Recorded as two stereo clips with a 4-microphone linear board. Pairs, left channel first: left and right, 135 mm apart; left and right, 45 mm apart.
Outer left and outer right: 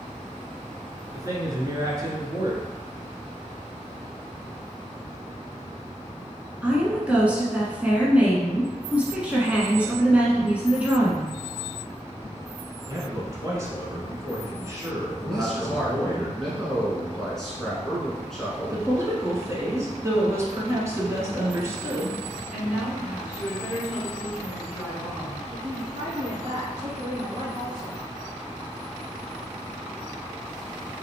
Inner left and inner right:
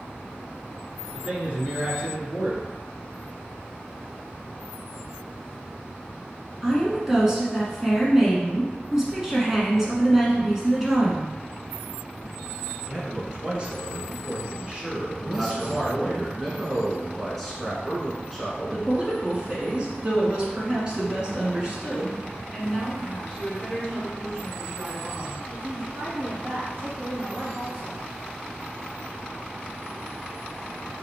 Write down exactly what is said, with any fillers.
The thing is a mere accident of word. I am the ghost of that fair maiden whose picture hangs over the mantelpiece in the drawing room. You have to look twice over before you can be sure. Not far later. No, like Scrapper, little child. The political phase, though it was perhaps the best understood. And now perhaps you had better tell the coachman to drive on. I went back, take away my life also.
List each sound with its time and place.
1.1 s a man speaking: 30° right (ahead or behind), 1.4 m
6.6 s a woman speaking: 10° right (ahead or behind), 1.2 m
12.9 s a man speaking: 25° right (ahead or behind), 1.1 m
15.2 s a man speaking: 5° left (ahead or behind), 1.2 m
18.7 s a woman speaking: 20° right (ahead or behind), 1.4 m
22.5 s a woman speaking: 5° right (ahead or behind), 1.8 m
25.5 s a woman speaking: 50° right (ahead or behind), 1.9 m